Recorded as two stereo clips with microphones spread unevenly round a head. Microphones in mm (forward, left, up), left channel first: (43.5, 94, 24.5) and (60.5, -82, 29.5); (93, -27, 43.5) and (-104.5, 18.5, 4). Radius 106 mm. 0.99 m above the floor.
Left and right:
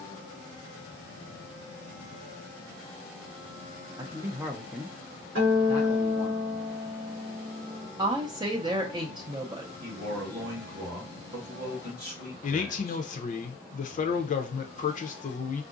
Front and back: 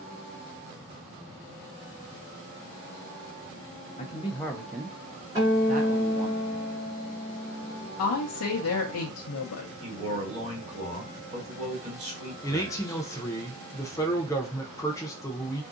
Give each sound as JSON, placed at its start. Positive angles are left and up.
{"t": 4.0, "sound": "a man speaking", "azimuth_deg": -45, "distance_m": 0.7}
{"t": 5.3, "sound": "a guitar", "azimuth_deg": -120, "distance_m": 1.7}
{"t": 8.0, "sound": "a woman speaking", "azimuth_deg": -15, "distance_m": 0.5}
{"t": 9.8, "sound": "a man speaking", "azimuth_deg": -140, "distance_m": 2.5}
{"t": 12.4, "sound": "a man speaking", "azimuth_deg": 70, "distance_m": 0.6}